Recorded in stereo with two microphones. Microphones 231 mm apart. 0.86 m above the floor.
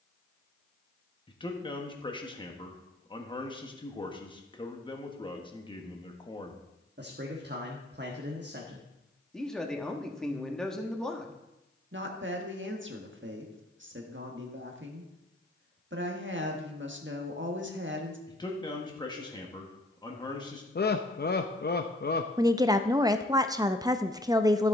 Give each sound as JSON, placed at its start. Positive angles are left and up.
{"t": 1.3, "sound": "a man speaking", "side_deg": 20, "distance_m": 1.3}
{"t": 7.0, "sound": "a man speaking", "side_deg": -50, "distance_m": 1.1}
{"t": 9.3, "sound": "a man speaking", "side_deg": 5, "distance_m": 1.3}
{"t": 11.9, "sound": "a woman speaking", "side_deg": -55, "distance_m": 1.5}
{"t": 18.3, "sound": "a man speaking", "side_deg": 20, "distance_m": 1.5}
{"t": 20.8, "sound": "laughter", "side_deg": 45, "distance_m": 0.5}
{"t": 22.4, "sound": "a woman speaking", "side_deg": -15, "distance_m": 0.5}